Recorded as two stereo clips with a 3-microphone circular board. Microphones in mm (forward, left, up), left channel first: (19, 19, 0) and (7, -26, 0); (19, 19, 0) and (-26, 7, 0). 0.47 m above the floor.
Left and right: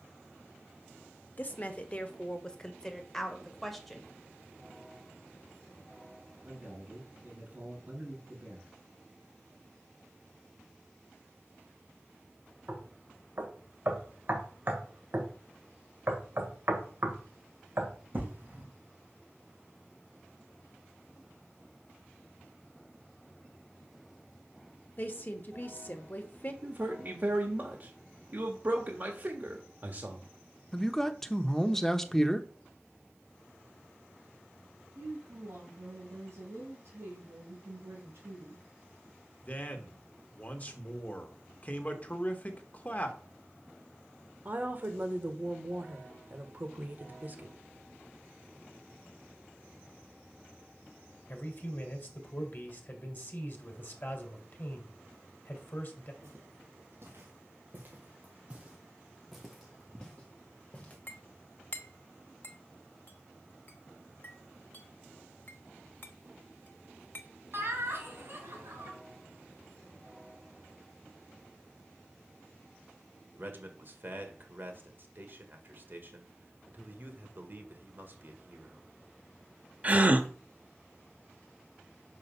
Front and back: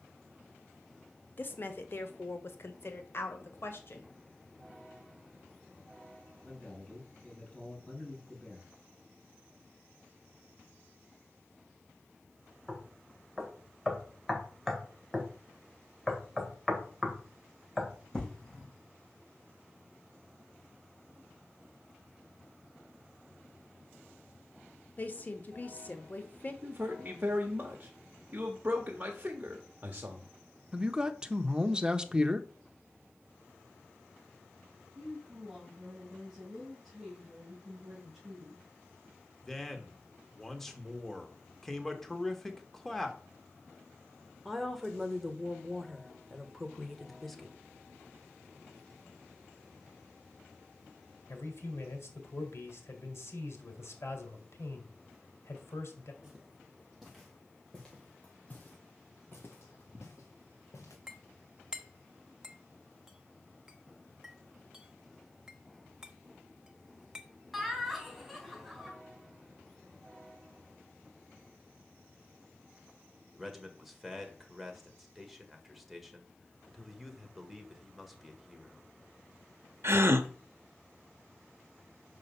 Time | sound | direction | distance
1.4 | a woman speaking | 40° left | 1.1 m
6.4 | a man speaking | 55° right | 5 m
12.7 | knocking | 75° right | 1.8 m
18.1 | an explosion | 55° right | 4 m
25.0 | a woman speaking | 50° left | 1.2 m
26.6 | a man speaking | 120° right | 1.2 m
30.7 | a man speaking | 145° left | 0.7 m
35.0 | a woman speaking | 75° right | 2.5 m
39.4 | a man speaking | 95° left | 1.2 m
44.5 | a woman speaking | 70° right | 1.3 m
51.3 | a man speaking | 30° left | 2 m
56.2 | footsteps | 90° right | 3.5 m
61.1 | a clink | 120° left | 1.0 m
67.5 | laughter | 80° right | 3 m
73.3 | a man speaking | 80° right | 1.7 m
79.8 | a gasp | 155° right | 0.8 m